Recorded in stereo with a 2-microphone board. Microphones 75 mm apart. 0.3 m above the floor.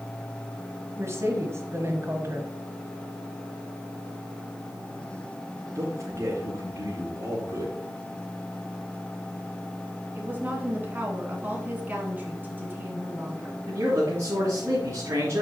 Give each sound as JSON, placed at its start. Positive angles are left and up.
{"t": 0.9, "sound": "a woman speaking", "side_deg": -35, "distance_m": 1.5}
{"t": 5.8, "sound": "a man speaking", "side_deg": -45, "distance_m": 4.5}
{"t": 10.2, "sound": "a woman speaking", "side_deg": -25, "distance_m": 3.0}
{"t": 13.7, "sound": "a man speaking", "side_deg": -40, "distance_m": 3.5}